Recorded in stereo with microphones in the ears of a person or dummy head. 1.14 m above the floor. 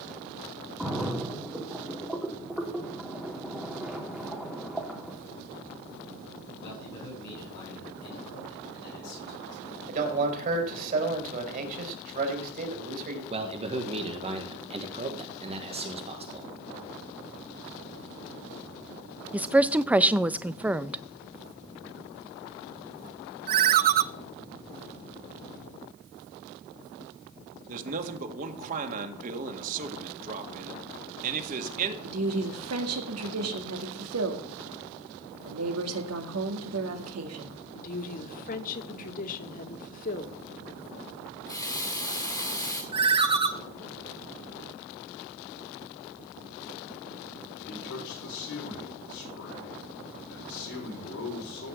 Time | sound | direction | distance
0.8 | a splash | centre (ahead or behind) | 3 m
6.6 | a man speaking | 65° left (ahead or behind) | 8 m
9.9 | a man speaking | 45° right (ahead or behind) | 4 m
13.3 | a man speaking | 30° right (ahead or behind) | 1.3 m
19.3 | a woman speaking | 5° right (ahead or behind) | 0.6 m
23.5 | a ringtone | 45° right (ahead or behind) | 0.5 m
27.7 | a man speaking | 45° right (ahead or behind) | 2.0 m
32.0 | a woman speaking | 85° right | 2 m
37.8 | a woman speaking | 45° left (ahead or behind) | 1.5 m
41.5 | a running tap | 20° left (ahead or behind) | 1.9 m
42.9 | a ringtone | 25° right (ahead or behind) | 1.0 m
47.6 | a man speaking | 75° left (ahead or behind) | 3.5 m